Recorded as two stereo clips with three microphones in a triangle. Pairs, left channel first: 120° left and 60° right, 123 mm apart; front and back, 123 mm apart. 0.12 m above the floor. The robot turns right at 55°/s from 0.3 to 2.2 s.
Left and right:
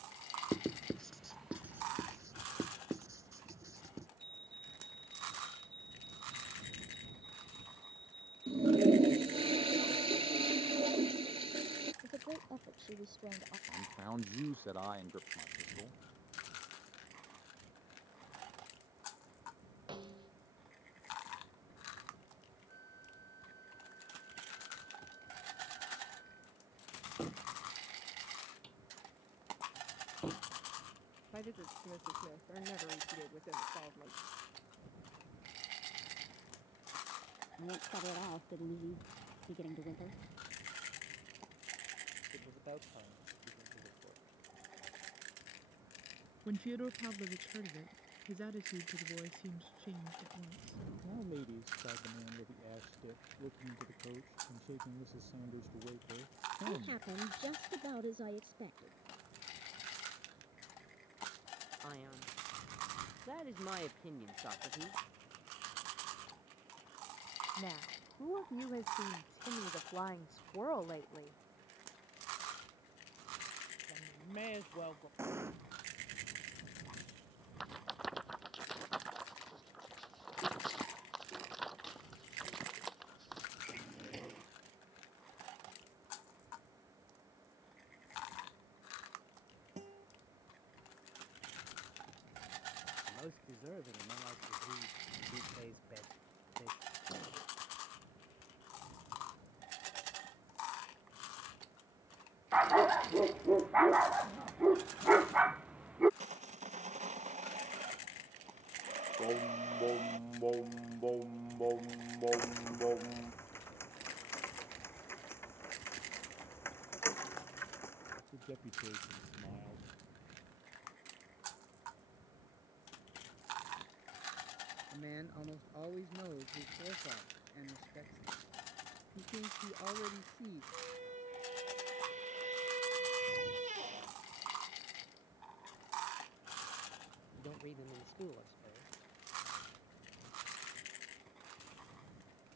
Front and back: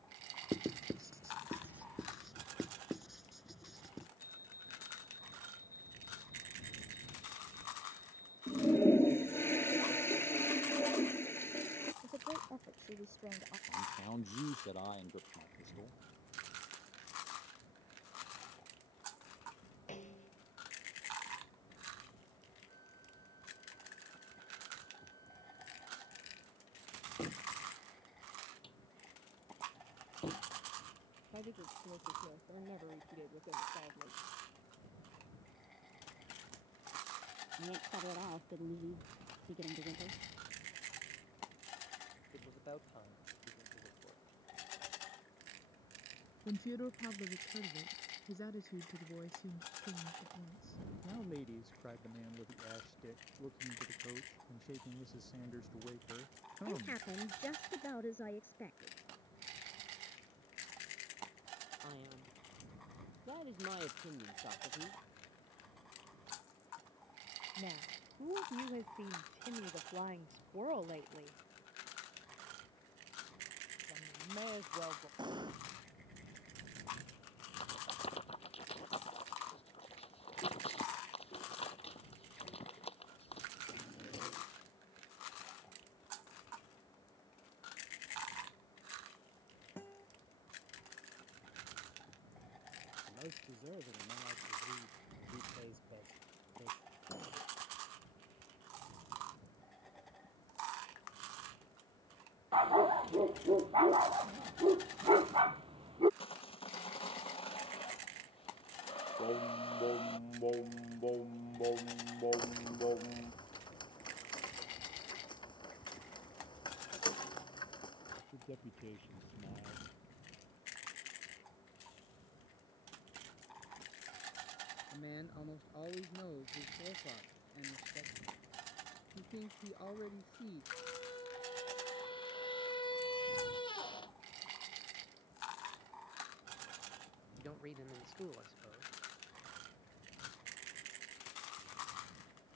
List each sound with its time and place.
0.5 s writing: 175° left; by 4.1 s 95° right
4.2 s a fire alarm: 105° right
8.5 s a toilet flushing: 65° right
12.0 s a woman speaking: 110° right
13.7 s a man speaking: 15° left
19.9 s a snare drum: 10° right
22.7 s a flute: 60° left
27.2 s a cupboard door: 40° left
31.3 s a woman speaking: 145° right
37.6 s a woman speaking: 150° left
42.3 s a man speaking: 40° right
46.5 s a woman speaking: 10° left
51.0 s a man speaking: 90° right
56.7 s a woman speaking: 65° right
61.8 s a man speaking: 140° right
67.6 s a woman speaking: 175° right
73.9 s a woman speaking: 130° left
75.2 s an explosion: 130° right
77.6 s a rattle: 30° left
83.6 s a drawer: 30° left
89.8 s a guitar: 75° right
93.1 s a man speaking: 135° right
97.1 s a microwave: 65° left
102.5 s a dog barking: 140° right
106.2 s sawing: 40° right
109.2 s singing: 25° left
112.3 s a crack: 50° left
118.3 s a man speaking: 15° left
124.9 s a man speaking: 20° right
130.7 s a squeak: 50° right
137.4 s a man speaking: 90° left